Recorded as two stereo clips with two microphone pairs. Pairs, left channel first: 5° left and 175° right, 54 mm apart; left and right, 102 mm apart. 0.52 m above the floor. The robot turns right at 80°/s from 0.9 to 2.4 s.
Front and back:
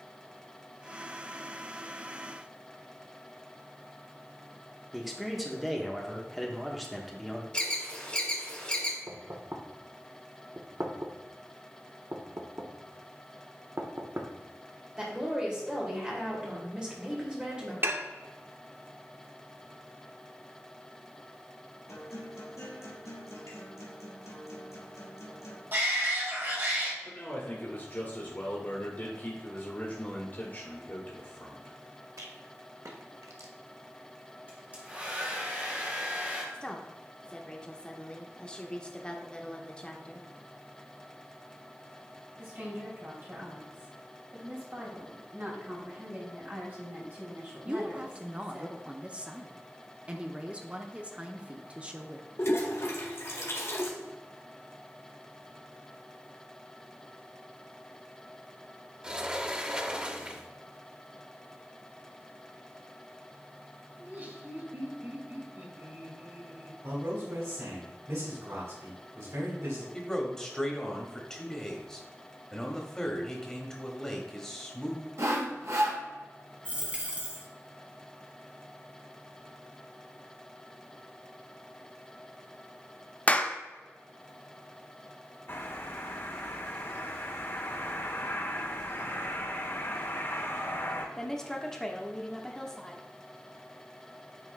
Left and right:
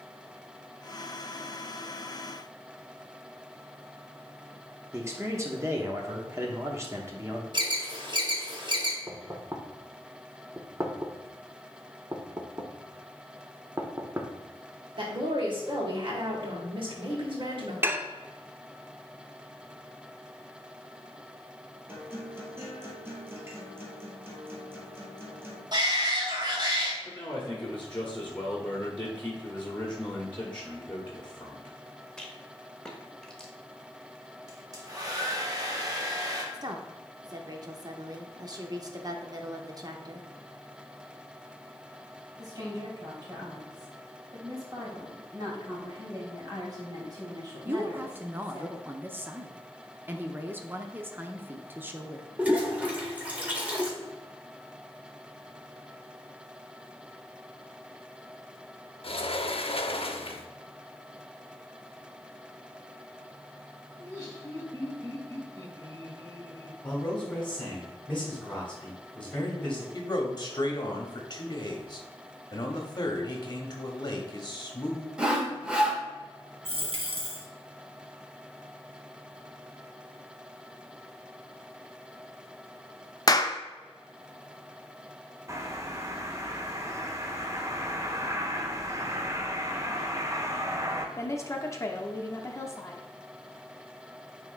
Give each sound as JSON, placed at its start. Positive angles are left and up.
{"t": 4.9, "sound": "a man speaking", "azimuth_deg": -95, "distance_m": 1.2}
{"t": 7.5, "sound": "an alarm", "azimuth_deg": -65, "distance_m": 1.2}
{"t": 9.1, "sound": "knocking", "azimuth_deg": -145, "distance_m": 0.8}
{"t": 15.0, "sound": "a woman speaking", "azimuth_deg": -105, "distance_m": 2.0}
{"t": 17.8, "sound": "dishes clattering", "azimuth_deg": -150, "distance_m": 0.6}
{"t": 21.9, "sound": "a guitar", "azimuth_deg": -20, "distance_m": 1.8}
{"t": 25.7, "sound": "a shout", "azimuth_deg": -130, "distance_m": 2.0}
{"t": 27.1, "sound": "a man speaking", "azimuth_deg": 25, "distance_m": 1.3}
{"t": 32.2, "sound": "a rattle", "azimuth_deg": 175, "distance_m": 1.1}
{"t": 34.5, "sound": "a hair dryer", "azimuth_deg": -125, "distance_m": 1.4}
{"t": 36.5, "sound": "a woman speaking", "azimuth_deg": -65, "distance_m": 0.9}
{"t": 42.4, "sound": "a woman speaking", "azimuth_deg": -135, "distance_m": 3.0}
{"t": 47.6, "sound": "a woman speaking", "azimuth_deg": -135, "distance_m": 0.7}
{"t": 52.4, "sound": "a toilet flushing", "azimuth_deg": -15, "distance_m": 1.6}
{"t": 59.0, "sound": "a sliding door", "azimuth_deg": 110, "distance_m": 0.6}
{"t": 64.0, "sound": "laughter", "azimuth_deg": 145, "distance_m": 1.7}
{"t": 66.8, "sound": "a man speaking", "azimuth_deg": 170, "distance_m": 2.5}
{"t": 69.9, "sound": "a man speaking", "azimuth_deg": 80, "distance_m": 1.1}
{"t": 75.2, "sound": "sawing", "azimuth_deg": -170, "distance_m": 1.2}
{"t": 76.7, "sound": "a dropped coin", "azimuth_deg": -110, "distance_m": 1.3}
{"t": 83.3, "sound": "a clap", "azimuth_deg": 60, "distance_m": 0.6}
{"t": 85.5, "sound": "a bird", "azimuth_deg": -35, "distance_m": 0.8}
{"t": 91.2, "sound": "a woman speaking", "azimuth_deg": 80, "distance_m": 0.8}